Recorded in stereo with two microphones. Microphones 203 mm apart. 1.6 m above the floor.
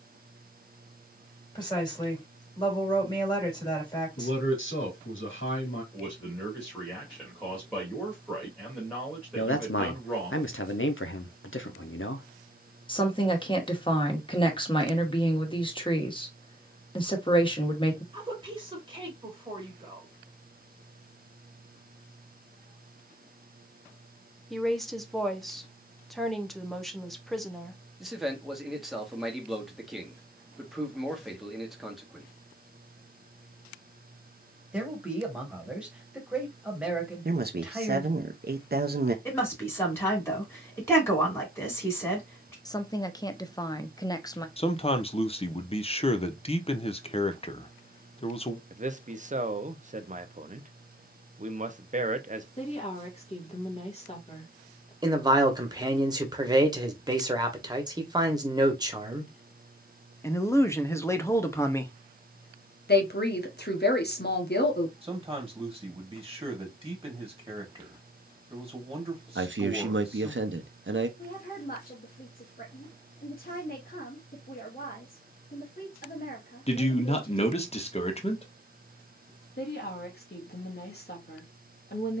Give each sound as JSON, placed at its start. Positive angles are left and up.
{"t": 1.6, "sound": "a woman speaking", "side_deg": 20, "distance_m": 2.5}
{"t": 4.2, "sound": "a man speaking", "side_deg": 75, "distance_m": 2.5}
{"t": 5.9, "sound": "a man speaking", "side_deg": 5, "distance_m": 2.0}
{"t": 9.3, "sound": "a man speaking", "side_deg": 80, "distance_m": 0.9}
{"t": 12.9, "sound": "a woman speaking", "side_deg": 25, "distance_m": 1.3}
{"t": 18.1, "sound": "a woman speaking", "side_deg": -20, "distance_m": 1.6}
{"t": 24.5, "sound": "a woman speaking", "side_deg": 0, "distance_m": 1.0}
{"t": 28.0, "sound": "a man speaking", "side_deg": 0, "distance_m": 1.5}
{"t": 34.7, "sound": "a man speaking", "side_deg": -5, "distance_m": 1.9}
{"t": 37.2, "sound": "a man speaking", "side_deg": -50, "distance_m": 0.6}
{"t": 39.2, "sound": "a woman speaking", "side_deg": 10, "distance_m": 2.5}
{"t": 42.6, "sound": "a woman speaking", "side_deg": 20, "distance_m": 0.6}
{"t": 44.6, "sound": "a man speaking", "side_deg": 30, "distance_m": 0.6}
{"t": 48.7, "sound": "a man speaking", "side_deg": -40, "distance_m": 0.7}
{"t": 52.6, "sound": "a woman speaking", "side_deg": 30, "distance_m": 1.9}
{"t": 55.0, "sound": "a man speaking", "side_deg": -20, "distance_m": 1.1}
{"t": 60.2, "sound": "a man speaking", "side_deg": 15, "distance_m": 0.8}
{"t": 62.9, "sound": "a woman speaking", "side_deg": 55, "distance_m": 1.2}
{"t": 65.0, "sound": "a man speaking", "side_deg": -20, "distance_m": 1.2}
{"t": 69.3, "sound": "a man speaking", "side_deg": -70, "distance_m": 0.7}
{"t": 71.2, "sound": "a woman speaking", "side_deg": 45, "distance_m": 1.9}
{"t": 76.7, "sound": "a man speaking", "side_deg": 30, "distance_m": 1.0}
{"t": 79.6, "sound": "a woman speaking", "side_deg": 55, "distance_m": 2.0}